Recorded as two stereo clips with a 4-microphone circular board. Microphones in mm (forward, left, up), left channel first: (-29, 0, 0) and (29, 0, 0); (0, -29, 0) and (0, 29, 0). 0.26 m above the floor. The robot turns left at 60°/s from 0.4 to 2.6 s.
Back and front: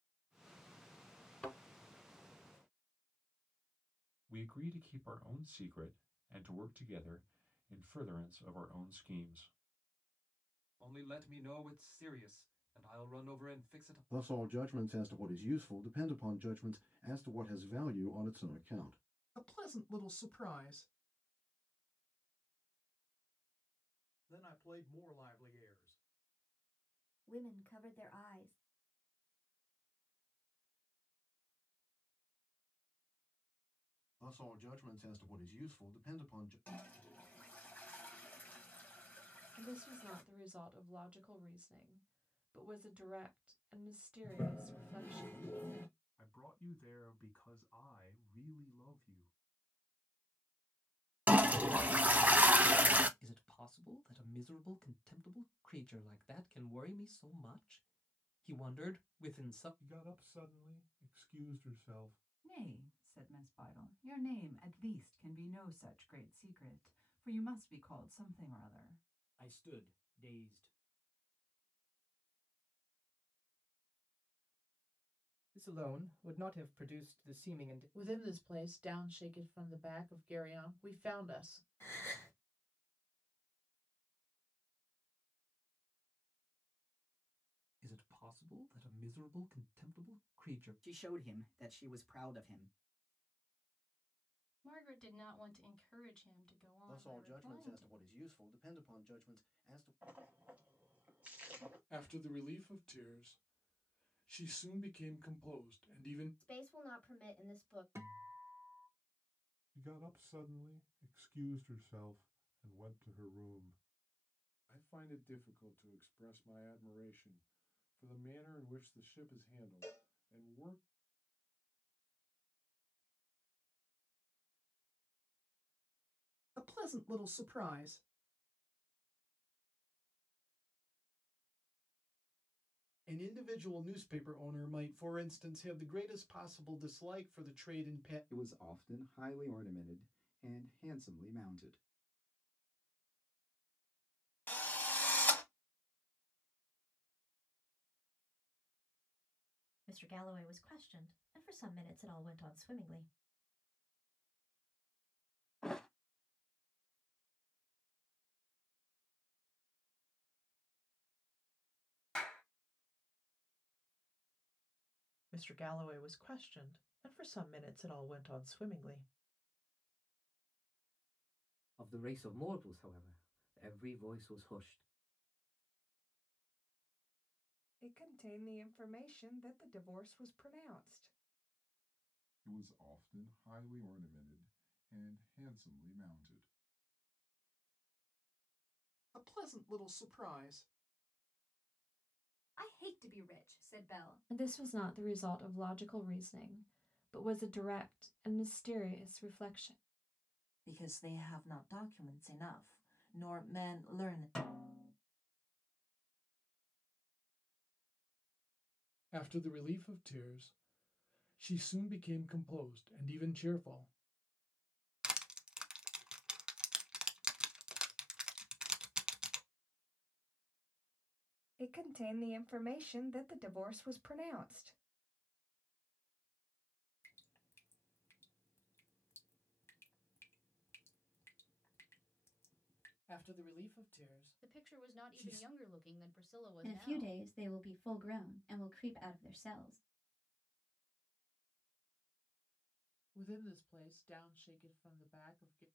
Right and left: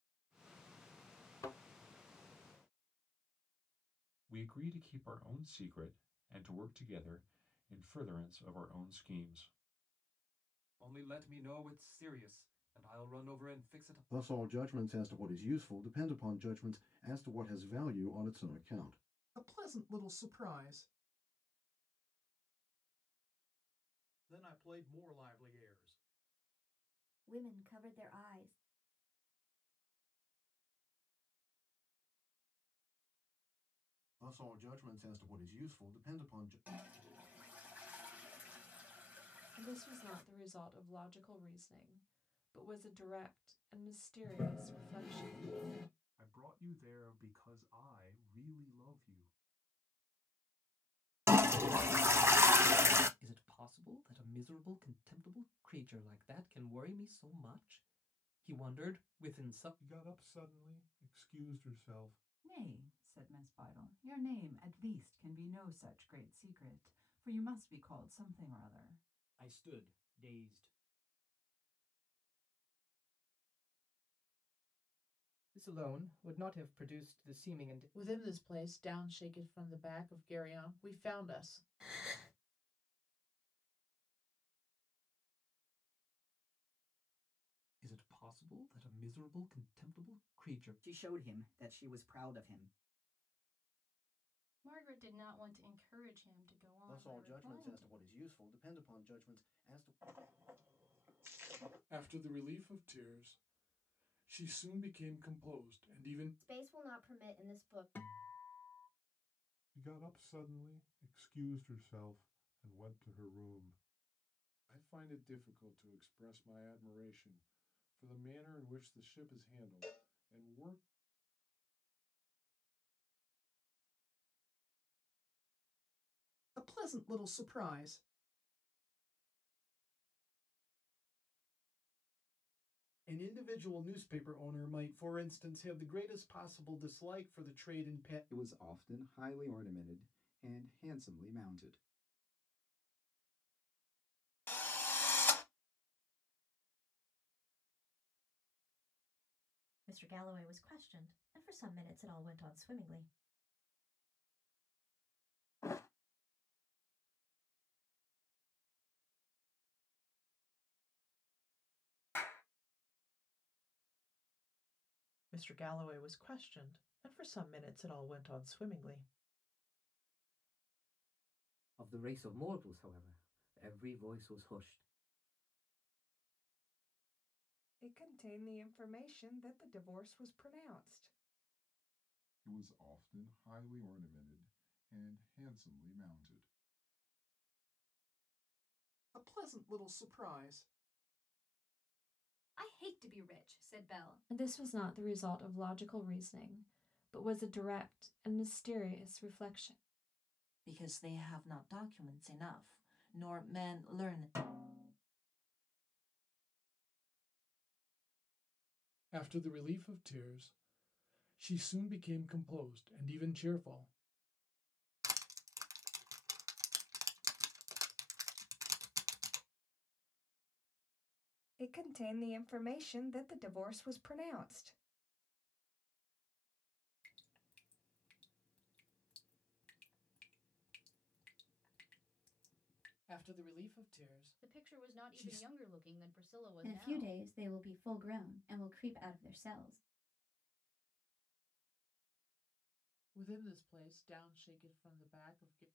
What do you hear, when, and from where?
1.4 s a thud: 105° right, 1.4 m; by 1.6 s 115° right, 1.4 m
4.3 s a man speaking: 35° left, 1.8 m
10.8 s a man speaking: 55° left, 1.9 m
14.1 s a man speaking: 40° left, 1.3 m
19.4 s a woman speaking: 105° left, 2 m
24.3 s a man speaking: straight behind, 1.6 m
27.3 s a woman speaking: 130° left, 1.4 m
34.2 s a man speaking: 115° left, 2.5 m
36.7 s a toilet flushing: 130° left, 1.1 m
39.6 s a woman speaking: 20° right, 1.0 m
44.2 s a toilet flushing: 175° right, 1.1 m
46.2 s a man speaking: 105° left, 2.5 m
51.3 s a toilet flushing: 55° left, 0.5 m
53.2 s a man speaking: 115° left, 1.2 m
59.8 s a man speaking: 5° right, 1.7 m
62.4 s a woman speaking: 95° left, 2.5 m
69.4 s a man speaking: 145° left, 1.2 m
75.5 s a man speaking: 35° left, 1.6 m
78.0 s a woman speaking: 15° right, 1.3 m
81.8 s a gasp: 160° left, 1.9 m
87.8 s a man speaking: 15° left, 1.7 m
90.8 s a man speaking: 85° left, 2 m
94.6 s a woman speaking: 100° left, 2.5 m
96.9 s a man speaking: 115° right, 1.2 m
100.0 s a splash: 55° left, 1.2 m
101.9 s a man speaking: 105° left, 2 m
106.4 s a woman speaking: 120° left, 1.9 m
108.0 s a guitar: 40° right, 0.7 m
109.8 s a man speaking: 15° right, 1.2 m
114.7 s a man speaking: 175° right, 1.2 m
119.8 s a cowbell: 170° right, 1.5 m
126.6 s a woman speaking: 10° left, 1.2 m
133.1 s a man speaking: 75° right, 1.5 m
138.3 s a man speaking: 160° left, 1.5 m
144.5 s a drill: 135° right, 0.8 m
149.9 s a woman speaking: 110° left, 2.5 m
155.6 s a thud: 100° right, 0.5 m
162.2 s a clap: 110° right, 1.3 m
165.3 s a woman speaking: 140° right, 0.9 m
171.8 s a man speaking: 95° left, 1.8 m
177.8 s a woman speaking: 140° right, 1.0 m
182.4 s a man speaking: 25° left, 1.6 m
189.1 s a woman speaking: 75° left, 1.7 m
192.6 s a woman speaking: 175° right, 1.7 m
194.3 s a woman speaking: 145° right, 1.0 m
200.7 s a woman speaking: straight behind, 1.3 m
204.3 s a snare drum: 105° left, 2.5 m
209.1 s a man speaking: 145° left, 0.9 m
215.0 s crushing: 75° left, 0.5 m
221.6 s a woman speaking: 15° left, 0.9 m
227.0 s dripping: 155° right, 1.0 m
233.1 s a man speaking: 165° right, 1.7 m
234.4 s a woman speaking: 90° left, 1.1 m
236.6 s a woman speaking: 105° left, 1.8 m
243.2 s a woman speaking: 140° right, 1.4 m